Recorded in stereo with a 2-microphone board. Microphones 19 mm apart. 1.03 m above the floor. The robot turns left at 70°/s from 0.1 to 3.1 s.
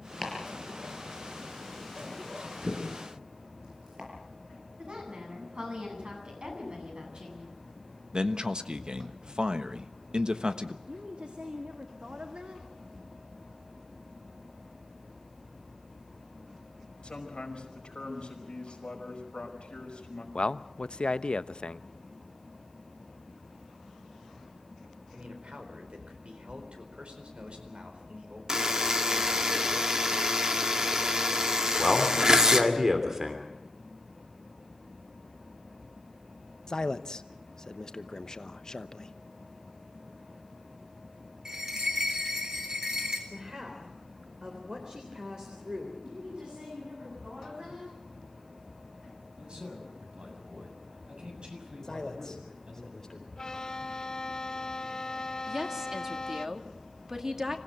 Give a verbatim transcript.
For that matter, Pollyanna talked to everybody about Jamie. Then Trotsky again, fiery, indefatigable. You mean to say you never thought of that? Sometimes the terms of these letters brought tears to my... Well, what's the idea of the thing? They need a powder that could be held to a person's nose to mouth in the open... Well, what's the idea of the thing? Silence, said Mister Grimshaw sharply. The half of what she passed through. You mean to say you never thought of that? Yes, sir, replied the boy. I came chiefly... Silence, said Mister Yes, answered Theo, but he died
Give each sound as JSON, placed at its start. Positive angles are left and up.
{"t": 0.2, "sound": "chopping", "side_deg": 20, "distance_m": 6.0}
{"t": 4.8, "sound": "a woman speaking", "side_deg": -65, "distance_m": 8.0}
{"t": 8.1, "sound": "a man speaking", "side_deg": -50, "distance_m": 1.2}
{"t": 10.9, "sound": "a woman speaking", "side_deg": -75, "distance_m": 1.9}
{"t": 17.0, "sound": "a man speaking", "side_deg": 65, "distance_m": 5.5}
{"t": 20.4, "sound": "a man speaking", "side_deg": 60, "distance_m": 0.7}
{"t": 25.1, "sound": "a man speaking", "side_deg": -80, "distance_m": 4.5}
{"t": 28.5, "sound": "a buzzer", "side_deg": -30, "distance_m": 1.6}
{"t": 31.8, "sound": "a man speaking", "side_deg": -20, "distance_m": 3.5}
{"t": 36.7, "sound": "a man speaking", "side_deg": 30, "distance_m": 0.9}
{"t": 41.5, "sound": "a bell", "side_deg": -35, "distance_m": 4.0}
{"t": 43.3, "sound": "a woman speaking", "side_deg": -45, "distance_m": 3.5}
{"t": 46.0, "sound": "a woman speaking", "side_deg": -65, "distance_m": 10.0}
{"t": 49.4, "sound": "a man speaking", "side_deg": -70, "distance_m": 7.5}
{"t": 51.8, "sound": "a man speaking", "side_deg": 30, "distance_m": 4.5}
{"t": 53.4, "sound": "a violin", "side_deg": 40, "distance_m": 1.0}
{"t": 55.5, "sound": "a woman speaking", "side_deg": -25, "distance_m": 2.0}